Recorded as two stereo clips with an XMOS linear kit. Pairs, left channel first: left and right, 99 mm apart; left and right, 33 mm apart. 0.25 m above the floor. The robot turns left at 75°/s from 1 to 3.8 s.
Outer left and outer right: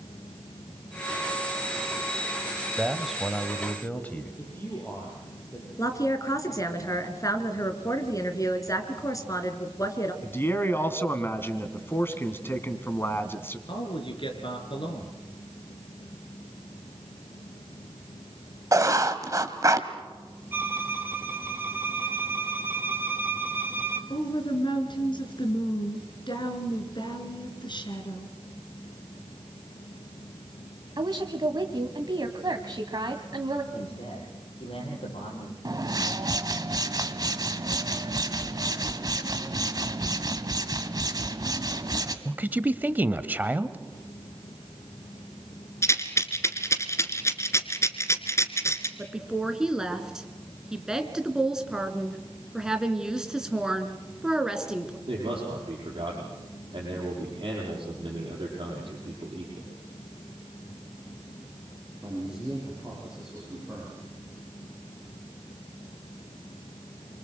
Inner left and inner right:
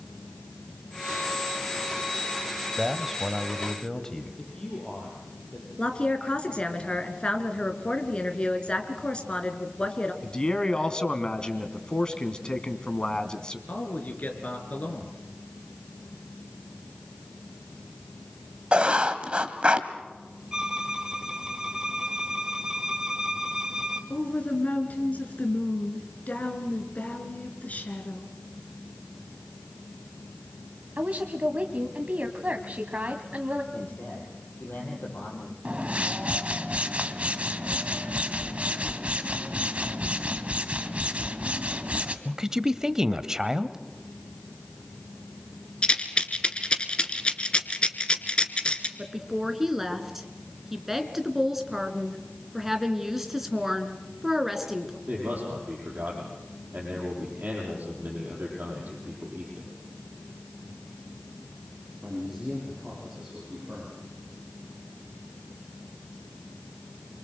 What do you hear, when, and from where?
2.8 s a man speaking: 10° right (ahead or behind), 1.6 m; by 4.4 s 15° left (ahead or behind), 1.6 m
4.4 s a man speaking: 20° left (ahead or behind), 6.5 m
5.8 s a woman speaking: 35° left (ahead or behind), 3 m
10.2 s a man speaking: 25° left (ahead or behind), 2 m
13.7 s a man speaking: 60° left (ahead or behind), 4.5 m
18.7 s writing: 35° right (ahead or behind), 1.5 m
20.5 s a violin: 20° right (ahead or behind), 1.5 m
24.1 s a woman speaking: 50° left (ahead or behind), 4 m
31.0 s a woman speaking: 45° right (ahead or behind), 1.6 m
33.7 s a man speaking: 70° left (ahead or behind), 8.5 m
35.6 s a whoosh: 40° right (ahead or behind), 1.3 m
42.2 s a woman speaking: 20° right (ahead or behind), 1.0 m
45.8 s a rattle: 30° left (ahead or behind), 1.8 m
49.0 s a woman speaking: 10° right (ahead or behind), 2.5 m
55.1 s a man speaking: 50° right (ahead or behind), 7.5 m
62.0 s a man speaking: 5° right (ahead or behind), 10 m